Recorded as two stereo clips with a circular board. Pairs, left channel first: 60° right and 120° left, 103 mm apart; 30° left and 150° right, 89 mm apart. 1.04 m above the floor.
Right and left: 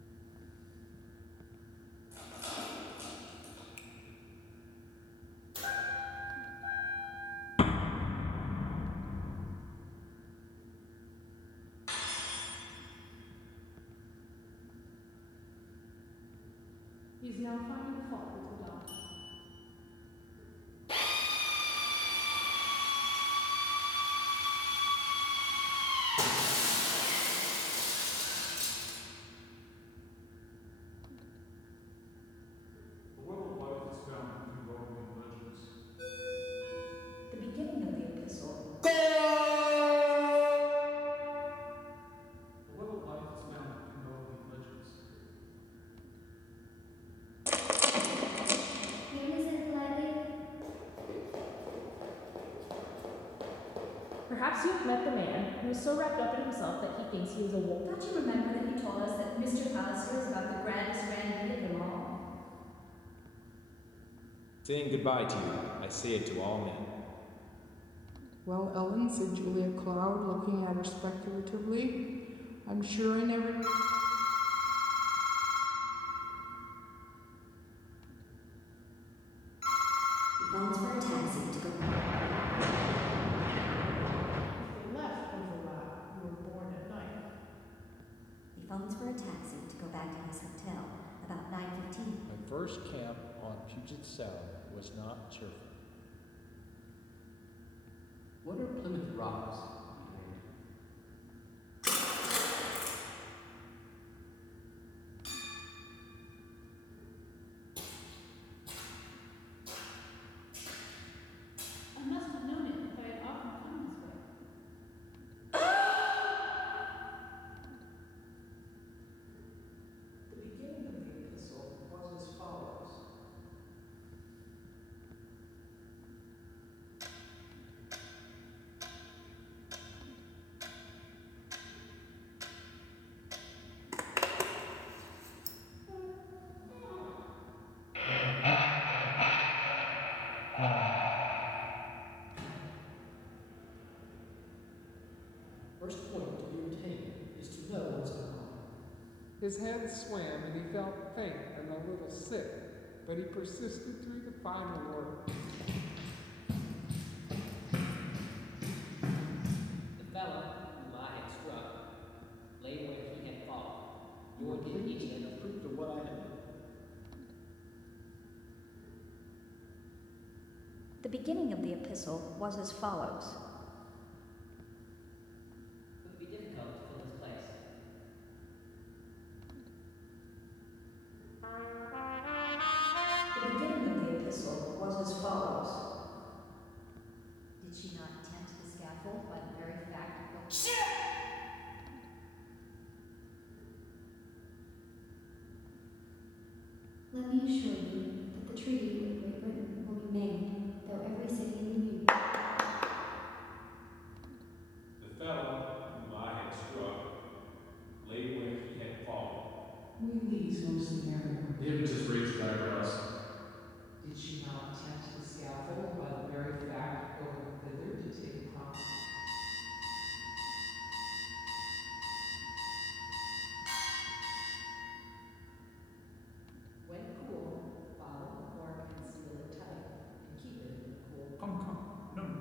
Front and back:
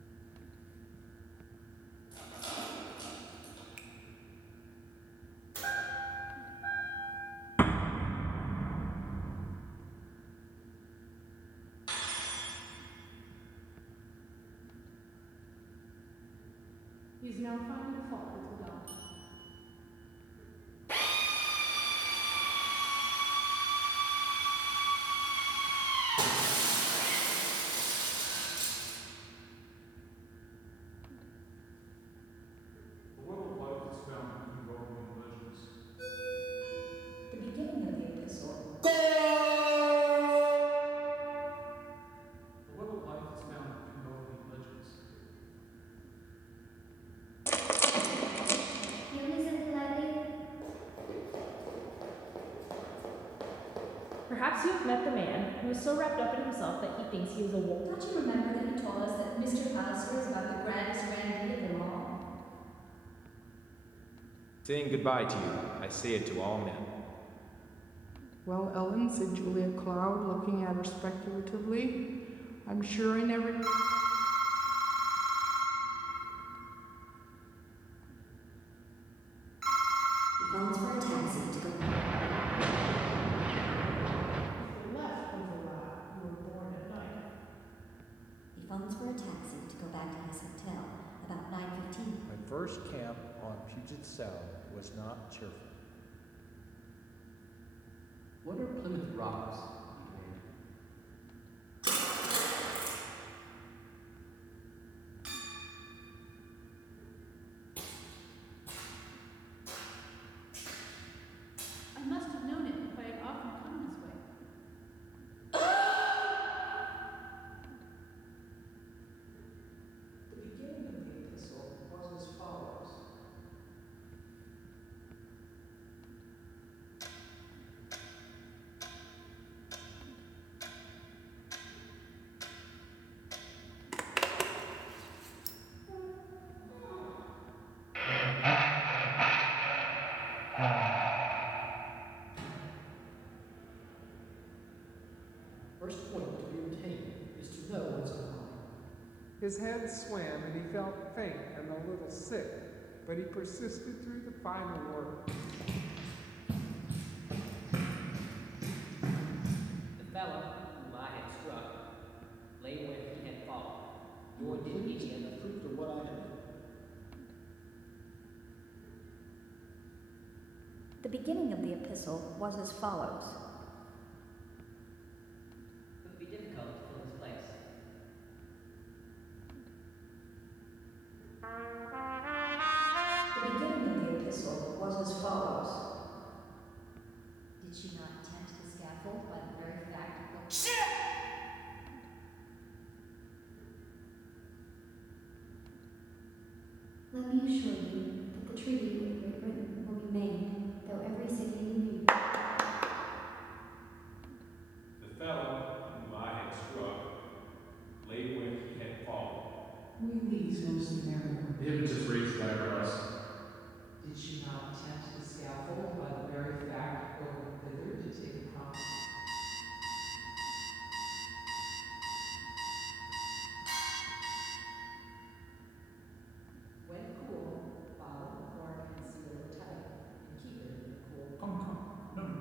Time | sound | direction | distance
2.1 | a rattle | 55° left | 3 m
3.8 | a finger snap | 75° right | 0.8 m
5.5 | a chime | 90° left | 3 m
7.6 | an explosion | 40° right | 0.5 m
11.9 | cutlery clinking | straight ahead | 3 m
17.2 | a woman speaking | 90° right | 1.5 m
18.9 | a bell | 95° left | 2.5 m
20.9 | a drill | 35° right | 2 m
26.2 | breaking glass | straight behind | 2 m
33.2 | a man speaking | 5° right | 4 m
36.0 | a ringtone | 10° right | 3.5 m
37.3 | a woman speaking | 160° right | 2.5 m
38.8 | a shout | 155° right | 1.8 m
42.7 | a man speaking | 125° left | 3 m
47.5 | a rattle | 70° left | 0.5 m
49.1 | a woman speaking | 110° left | 3.5 m
50.6 | running footsteps | 30° left | 4 m
54.3 | a woman speaking | 35° right | 0.6 m
57.9 | a woman speaking | 5° left | 2.5 m
64.7 | a man speaking | 45° right | 0.7 m
68.5 | a woman speaking | 100° left | 0.7 m
73.6 | a phone ringing | 60° right | 1.8 m
80.4 | a woman speaking | 170° left | 2.5 m
81.8 | an explosion | 150° left | 0.6 m
84.6 | a woman speaking | 30° left | 1.3 m
88.6 | a woman speaking | 5° left | 1.3 m
92.3 | a man speaking | 30° right | 0.6 m
98.4 | a man speaking | 105° right | 1.5 m
101.8 | crushing | 150° right | 2.5 m
105.2 | a clink | 75° right | 1.7 m
107.8 | footsteps | 95° left | 1.6 m
112.0 | a woman speaking | 60° right | 1.3 m
115.5 | a gasp | 10° left | 1.0 m
120.3 | a woman speaking | 55° left | 3 m
127.0 | ticking | 70° left | 0.6 m
133.9 | a zipper | 125° left | 0.5 m
135.9 | a squeak | 40° left | 1.6 m
137.9 | breathing | 55° right | 0.8 m
142.3 | a microwave | 50° left | 3 m
145.8 | a man speaking | 80° right | 1.9 m
149.4 | a woman speaking | 30° right | 0.8 m
155.3 | running footsteps | 110° left | 1.5 m
160.0 | a man speaking | 85° right | 1.6 m
164.3 | a man speaking | 15° left | 1.4 m
171.0 | a woman speaking | 170° right | 0.6 m
176.0 | a man speaking | 45° right | 3 m
181.4 | a trumpet | 85° right | 0.6 m
183.3 | a woman speaking | straight ahead | 3 m
187.6 | a woman speaking | 125° right | 1.3 m
190.5 | a shout | 65° right | 1.4 m
197.1 | a woman speaking | 145° left | 2.5 m
202.1 | a clap | 110° right | 0.5 m
205.0 | a man speaking | 90° left | 2.5 m
210.0 | a woman speaking | 85° left | 2.5 m
211.6 | a man speaking | 95° left | 2 m
214.0 | a woman speaking | 75° left | 3 m
218.7 | an alarm clock | 65° right | 0.9 m
223.7 | a clink | 40° left | 3 m
226.8 | a woman speaking | 155° left | 2.5 m
231.4 | a man speaking | 30° left | 1.6 m